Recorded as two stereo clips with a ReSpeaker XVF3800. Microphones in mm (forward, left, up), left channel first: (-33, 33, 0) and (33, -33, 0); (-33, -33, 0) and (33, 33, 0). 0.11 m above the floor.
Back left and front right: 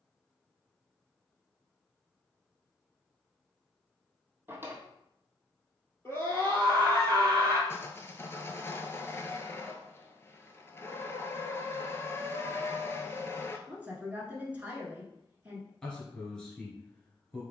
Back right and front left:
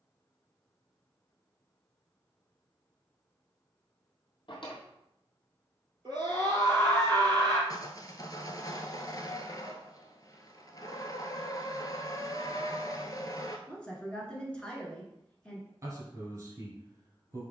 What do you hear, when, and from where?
4.5 s a drawer: 110° right, 1.0 m
6.0 s a scream: 80° left, 2 m
7.7 s sawing: 170° right, 0.5 m
13.7 s a woman speaking: 80° right, 1.2 m
15.8 s a man speaking: 60° left, 1.5 m